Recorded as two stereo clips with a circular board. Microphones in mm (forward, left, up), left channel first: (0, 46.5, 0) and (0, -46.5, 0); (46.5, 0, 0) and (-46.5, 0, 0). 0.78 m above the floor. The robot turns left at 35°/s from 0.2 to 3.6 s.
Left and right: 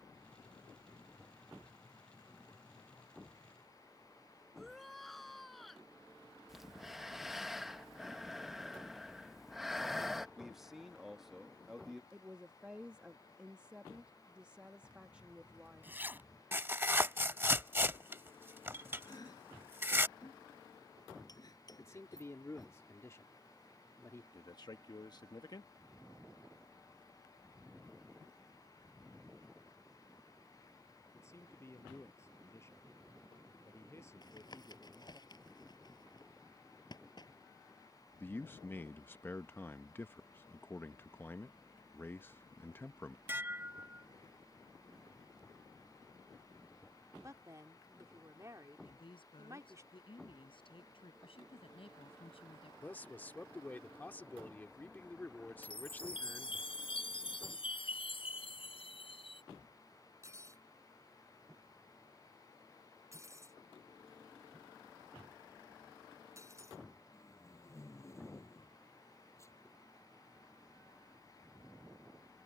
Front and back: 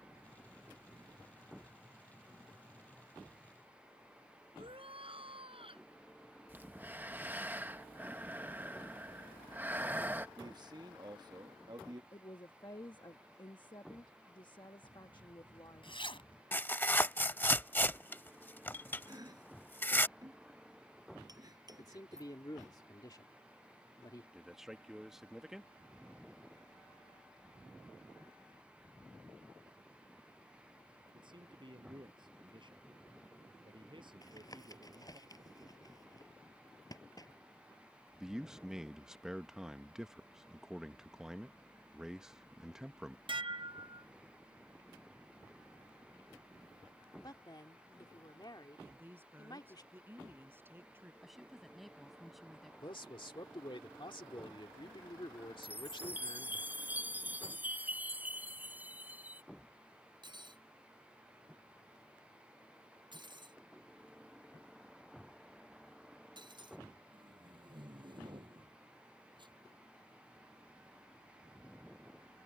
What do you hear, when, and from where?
4.5 s a shout: straight behind
6.5 s breathing: 170° right
10.4 s a man speaking: 175° right
12.1 s a woman speaking: 15° right
14.8 s a zipper: 20° right
16.5 s tearing paper: 50° right
19.1 s chopping: 135° left
21.8 s a man speaking: 35° left
24.3 s a man speaking: 95° left
31.1 s a man speaking: 150° left
34.2 s tapping: 50° left
38.2 s a man speaking: 105° left
43.3 s dishes clattering: 155° right
47.2 s a woman speaking: 40° right
48.8 s a woman speaking: 115° left
51.2 s a woman speaking: 90° left
52.8 s a man speaking: 20° left
55.6 s a chime: 110° left
60.2 s cutlery clinking: 150° right
67.1 s tape being pulled: 150° left